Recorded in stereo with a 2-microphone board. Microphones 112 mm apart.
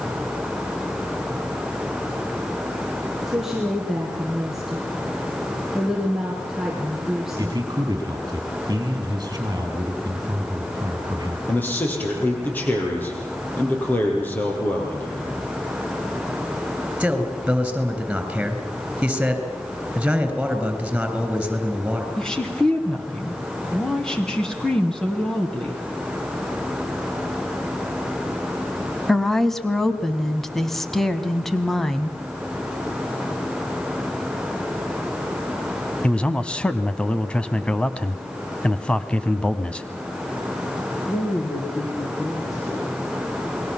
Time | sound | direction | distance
3.3 | a woman speaking | 5° right (ahead or behind) | 3 m
7.4 | a man speaking | 35° right (ahead or behind) | 5 m
11.5 | a man speaking | 15° left (ahead or behind) | 6.5 m
17.0 | a man speaking | 10° right (ahead or behind) | 3.5 m
22.2 | a woman speaking | 5° left (ahead or behind) | 2.0 m
29.1 | a woman speaking | 5° left (ahead or behind) | 1.3 m
36.0 | a man speaking | 10° left (ahead or behind) | 1.1 m
41.1 | a woman speaking | 30° left (ahead or behind) | 5 m